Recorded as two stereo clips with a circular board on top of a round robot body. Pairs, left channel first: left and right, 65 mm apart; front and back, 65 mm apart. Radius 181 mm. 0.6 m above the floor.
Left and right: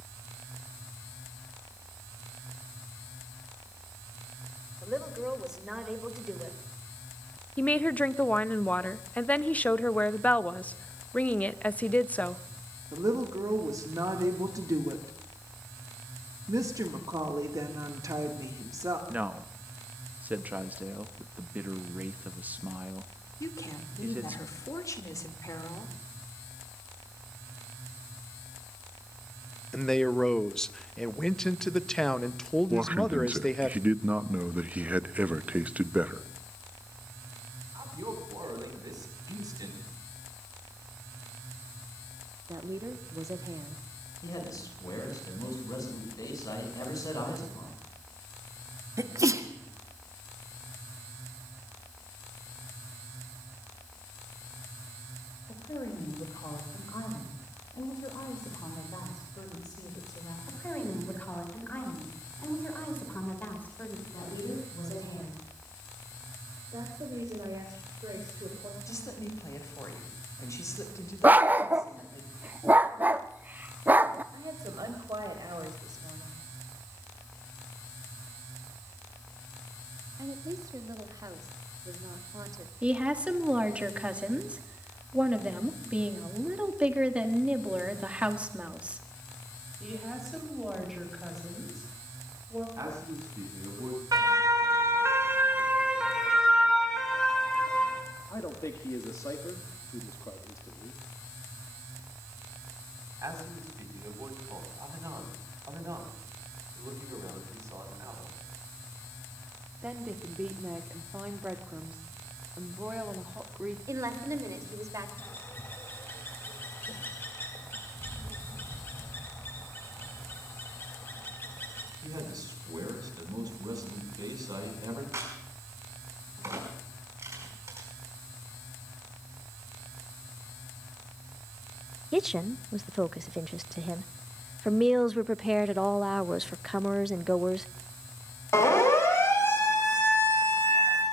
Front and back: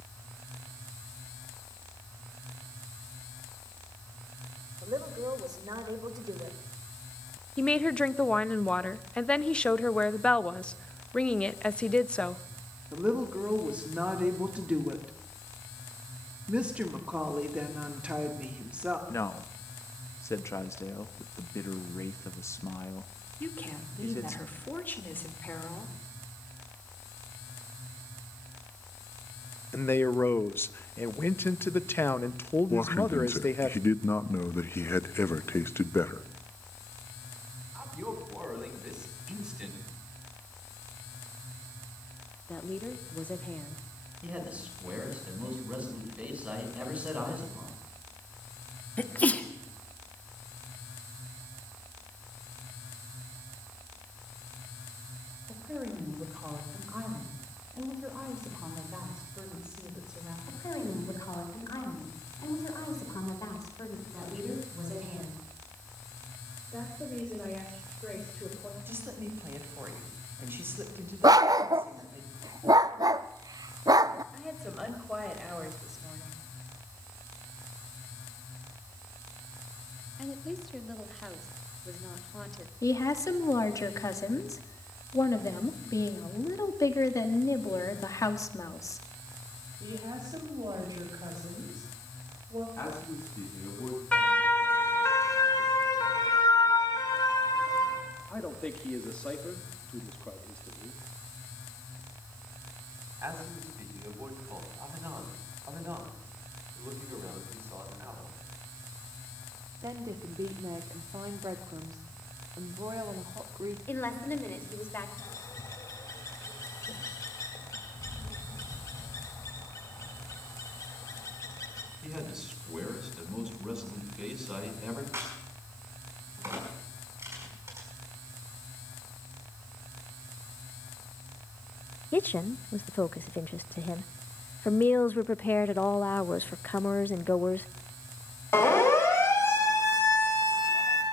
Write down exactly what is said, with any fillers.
The little girl was not able to do it. He made her drink the wine and water, and then he showed her where the bell was, ringing it as he did so. The little girl was not able to do it. Mister Macaulay then untied me himself. No, said Trysdale, with the bitter wraith of a smile. You can't mean that her fortune is in peril. And they arose and went into the town and told Washington his mother as they had... He did not know that he had ever tasted better. Stop your quarreling this instant. That leader was at hand. He had the squarest and most resolute face I ever set eyes upon. A ferryman would call it an island, and with your eyes upon the vast verdant sea that surrounds. A ferryman would call it an island, and with your eyes upon the vast verdant. That leader was at hand. That's the reason I asked Grace to appoint. Just let me play it for you. When she slipped into the I had some unquiet hours this morning. And at least your little house was not haunted. He has some larger cousins, one of them being a little bigger than Nibbler the house mouse. He has some larger cousins. Well, as he was speaking, a voice... I don't think he is a cipher, Judas cried instantly. As he was speaking, a voice called, Avenant, Avenant. Looking around, he saw an owl. Send it and beat egg and fine breadcrumbs, and broil on a hot grease. In less than a minute, he was back. He had the squarest and most resolute face I ever... Kitchen was the focus of interest to him, for meals were prepared at all hours for comers and goers.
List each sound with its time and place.
4.8 s a woman speaking: 170° right, 2.5 m
7.6 s a woman speaking: 55° left, 0.9 m
12.9 s a woman speaking: 110° right, 1.9 m
19.1 s a man speaking: 30° right, 1.0 m
23.4 s a woman speaking: 60° left, 2.5 m
29.7 s a man speaking: 15° left, 0.9 m
32.7 s a man speaking: 30° right, 0.9 m
37.7 s a man speaking: 105° right, 5 m
42.5 s a woman speaking: 65° right, 1.4 m
44.2 s a man speaking: 110° left, 6 m
49.0 s a sneeze: 65° right, 1.9 m
55.5 s a woman speaking: 105° left, 3 m
60.5 s a woman speaking: 30° left, 5 m
64.1 s a woman speaking: 100° left, 9 m
66.7 s a woman speaking: 85° right, 4 m
68.8 s a woman speaking: 125° left, 5 m
71.2 s a dog barking: 155° right, 0.5 m
74.3 s a woman speaking: 95° right, 4.5 m
80.2 s a woman speaking: 90° right, 2 m
82.8 s a woman speaking: 20° right, 1.9 m
89.8 s a woman speaking: 175° right, 3.5 m
92.8 s a man speaking: 50° right, 7 m
94.1 s a siren: 75° right, 2.5 m; by 98.0 s 15° left, 4.5 m
98.3 s a man speaking: 70° left, 1.9 m
103.2 s a man speaking: 130° right, 4.5 m
109.8 s a woman speaking: 160° right, 1.4 m
113.9 s a woman speaking: 55° right, 3 m
115.2 s a bird: 35° left, 3 m
122.0 s a man speaking: 100° right, 6 m
125.1 s a crack: 130° right, 6 m
132.1 s a woman speaking: 10° right, 0.6 m
138.5 s a siren: 50° left, 5 m; by 141.0 s 35° left, 6 m